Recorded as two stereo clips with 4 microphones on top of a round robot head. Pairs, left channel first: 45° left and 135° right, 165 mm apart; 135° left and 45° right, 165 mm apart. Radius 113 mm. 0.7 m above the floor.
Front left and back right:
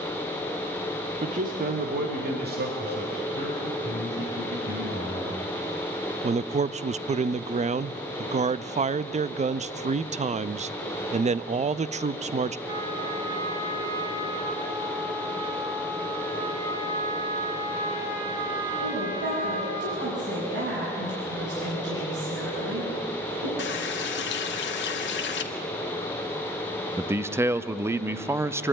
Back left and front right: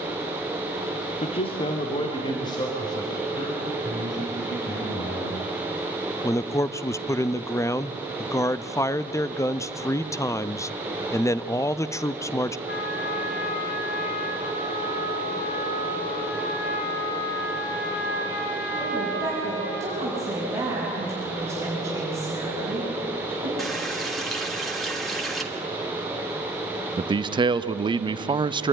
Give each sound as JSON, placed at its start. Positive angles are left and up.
{"t": 1.2, "sound": "a man speaking", "azimuth_deg": -175, "distance_m": 1.3}
{"t": 6.2, "sound": "a man speaking", "azimuth_deg": -160, "distance_m": 0.5}
{"t": 12.7, "sound": "a trumpet", "azimuth_deg": 160, "distance_m": 4.0}
{"t": 18.8, "sound": "a woman speaking", "azimuth_deg": -120, "distance_m": 6.5}
{"t": 23.6, "sound": "a running tap", "azimuth_deg": 45, "distance_m": 1.5}
{"t": 27.0, "sound": "a man speaking", "azimuth_deg": -75, "distance_m": 0.7}